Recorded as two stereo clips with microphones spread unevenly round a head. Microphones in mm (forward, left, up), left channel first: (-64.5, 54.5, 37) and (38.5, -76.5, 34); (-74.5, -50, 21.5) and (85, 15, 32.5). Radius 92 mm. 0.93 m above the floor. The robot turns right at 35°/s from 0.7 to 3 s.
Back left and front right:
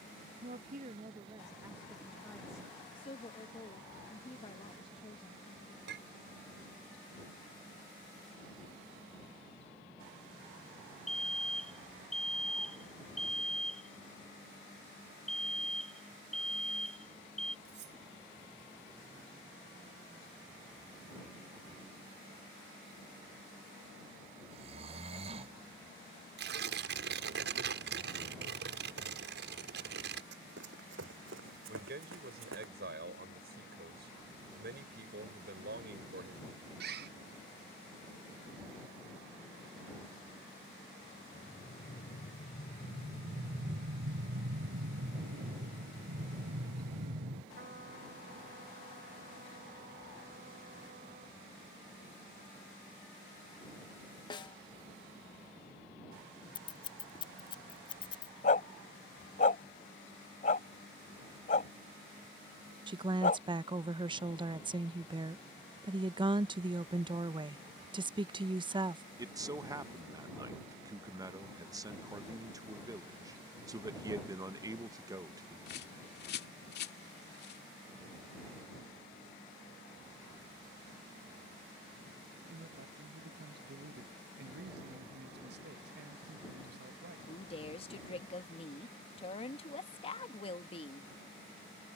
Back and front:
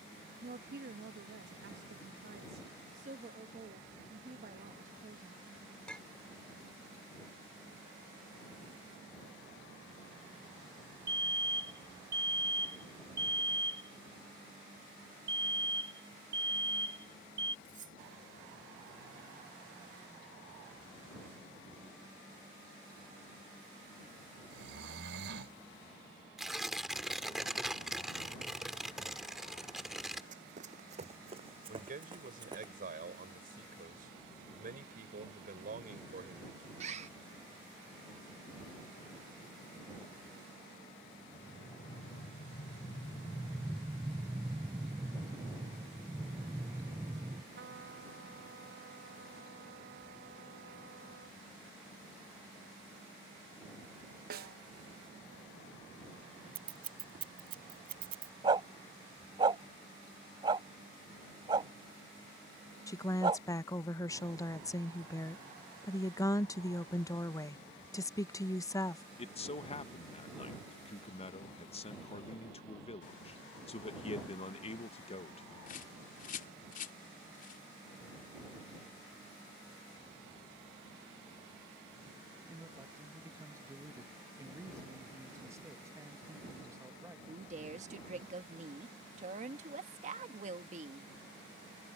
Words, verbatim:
Well, Peter nevertheless asked of him price, silver or gold, and he by lot was chosen unto him. When Genji was in exile on the seacoast, many people had been longing for him. She glanced back over her shoulder at Saint Hubert, but he had gone to the open doorway to speak to Yusuf. It so happened that night Cucumetto had sent Carlini to a village, so that he had been unable to go to the meeting. Who dares to drink of me, turn to a stag will be.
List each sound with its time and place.
0.4 s a woman speaking: 10° right; by 5.8 s 70° left
5.9 s a clink: 70° right
11.1 s a fire alarm: 40° left
17.6 s cutlery clinking: 25° right
24.5 s snoring: 5° left
26.4 s tearing paper: 65° right
30.3 s running footsteps: 20° right; by 32.7 s 45° right
31.7 s a man speaking: 20° right
36.8 s a bird: 30° right
41.3 s breathing: 160° left
42.8 s breathing: 50° right
47.5 s a trumpet: 10° right
54.3 s a snare drum: 60° left
56.5 s scissors: 65° left
58.4 s a dog barking: 85° left
62.9 s a woman speaking: 100° right
69.2 s a man speaking: 115° right
75.7 s a bird: 155° left
82.5 s a man speaking: 55° right
87.3 s a woman speaking: 70° left